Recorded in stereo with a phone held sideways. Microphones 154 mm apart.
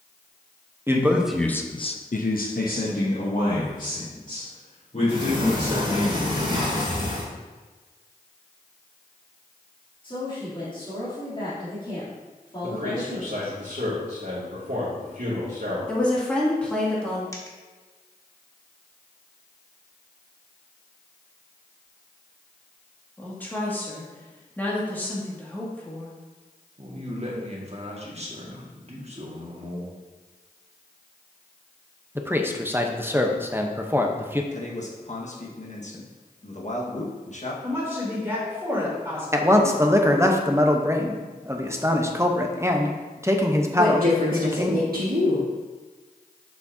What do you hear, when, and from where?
0.9 s a man speaking: 15° right (ahead or behind), 1.2 m; by 6.1 s 50° left (ahead or behind), 4 m
5.1 s a sliding door: 30° right (ahead or behind), 2 m
10.0 s a woman speaking: 30° left (ahead or behind), 3 m
12.6 s a man speaking: 80° right, 2.5 m
15.9 s a woman speaking: 10° left (ahead or behind), 2 m
17.3 s a dropped coin: 20° left (ahead or behind), 1.1 m
23.2 s a woman speaking: 10° left (ahead or behind), 2.0 m
26.8 s a man speaking: 45° right (ahead or behind), 1.6 m
32.1 s a man speaking: 15° right (ahead or behind), 0.7 m
34.5 s a man speaking: 50° left (ahead or behind), 1.4 m
37.6 s a woman speaking: 15° right (ahead or behind), 3 m
39.3 s a man speaking: 15° right (ahead or behind), 0.8 m
43.8 s a woman speaking: 70° right (ahead or behind), 1.5 m